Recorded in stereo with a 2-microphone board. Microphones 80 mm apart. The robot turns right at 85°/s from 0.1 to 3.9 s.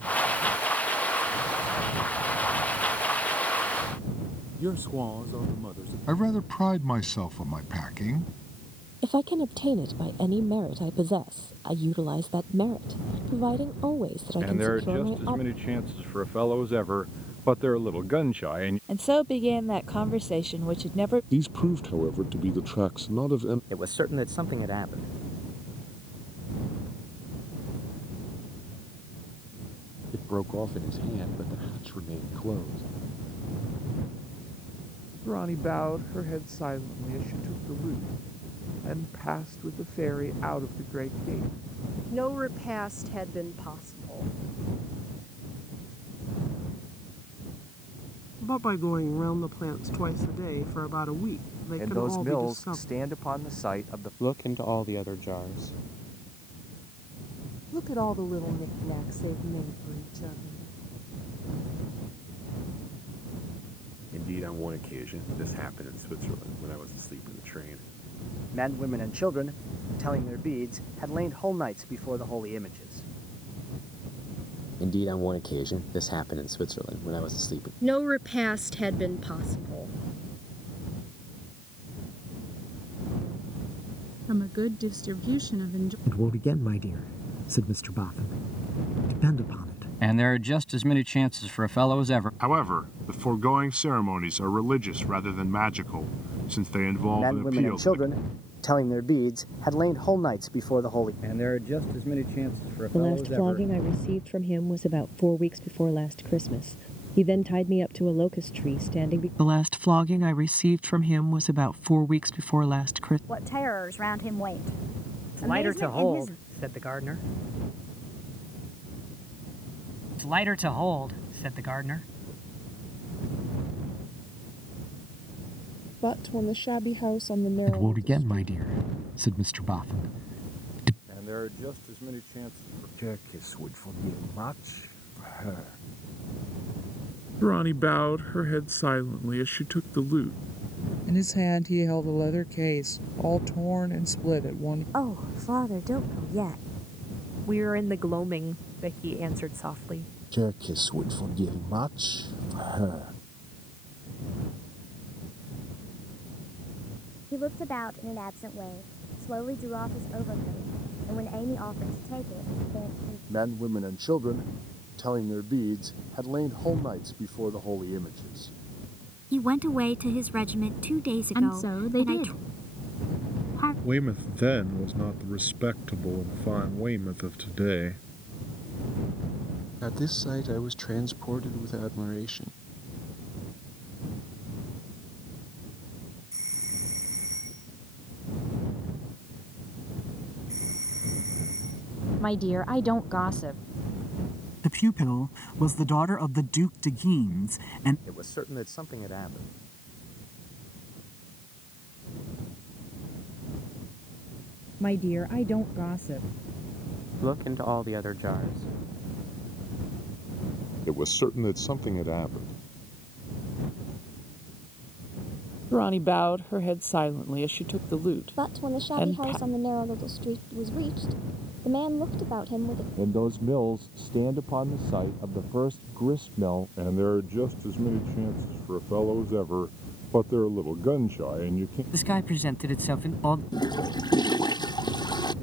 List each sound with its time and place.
4.6 s a man speaking: 30° right (ahead or behind)
6.1 s a man speaking: 10° left (ahead or behind)
9.0 s a woman speaking: 65° right (ahead or behind)
14.4 s a man speaking: 15° right (ahead or behind)
18.9 s a woman speaking: 5° right (ahead or behind)
21.3 s a man speaking: centre (ahead or behind)
23.7 s a man speaking: 60° right (ahead or behind)
30.1 s a man speaking: 15° left (ahead or behind)
35.2 s a woman speaking: 10° left (ahead or behind)
42.1 s a woman speaking: 5° right (ahead or behind)
48.4 s a woman speaking: 40° left (ahead or behind)
51.8 s a man speaking: 10° left (ahead or behind)
54.2 s a man speaking: 45° left (ahead or behind)
57.7 s a woman speaking: 60° left (ahead or behind)
64.1 s a man speaking: 25° right (ahead or behind)
68.5 s a man speaking: 15° right (ahead or behind)
74.8 s a man speaking: 70° left (ahead or behind)
77.8 s a woman speaking: 5° right (ahead or behind)
84.3 s a woman speaking: 60° right (ahead or behind)
86.1 s a man speaking: 30° left (ahead or behind)
90.0 s a man speaking: 10° left (ahead or behind)
92.4 s a man speaking: 15° right (ahead or behind)
97.2 s a man speaking: 55° left (ahead or behind)
101.2 s a man speaking: 30° left (ahead or behind)
102.9 s a woman speaking: 15° left (ahead or behind)
109.4 s a woman speaking: 20° right (ahead or behind)
113.3 s a woman speaking: 35° left (ahead or behind)
115.4 s a man speaking: 15° right (ahead or behind)
120.2 s a man speaking: 20° right (ahead or behind)
126.0 s a woman speaking: 70° left (ahead or behind)
127.7 s a man speaking: 20° right (ahead or behind)
131.1 s a man speaking: 60° right (ahead or behind)
133.0 s a man speaking: 45° left (ahead or behind)
137.4 s a woman speaking: 30° left (ahead or behind)
141.1 s a woman speaking: 45° left (ahead or behind)
144.9 s a woman speaking: 40° right (ahead or behind)
147.5 s a woman speaking: 30° right (ahead or behind)
150.3 s a man speaking: 70° right (ahead or behind)
157.3 s a woman speaking: 25° left (ahead or behind)
163.3 s a man speaking: 60° right (ahead or behind)
169.3 s a woman speaking: 20° right (ahead or behind)
171.3 s a woman speaking: 50° left (ahead or behind)
173.8 s a man speaking: 20° right (ahead or behind)
179.8 s a man speaking: 10° left (ahead or behind)
186.3 s a doorbell: 40° right (ahead or behind)
192.2 s a woman speaking: 10° left (ahead or behind)
194.6 s a man speaking: 30° left (ahead or behind)
198.1 s a man speaking: 60° left (ahead or behind)
204.8 s a woman speaking: 25° left (ahead or behind)
207.2 s a man speaking: 50° right (ahead or behind)
210.9 s a man speaking: 50° left (ahead or behind)
215.7 s a woman speaking: 25° left (ahead or behind)
218.4 s a woman speaking: 65° right (ahead or behind)
223.0 s a man speaking: 75° right (ahead or behind)
226.8 s a man speaking: 35° right (ahead or behind)
231.9 s a man speaking: 25° left (ahead or behind)
233.5 s a toilet flushing: 60° left (ahead or behind)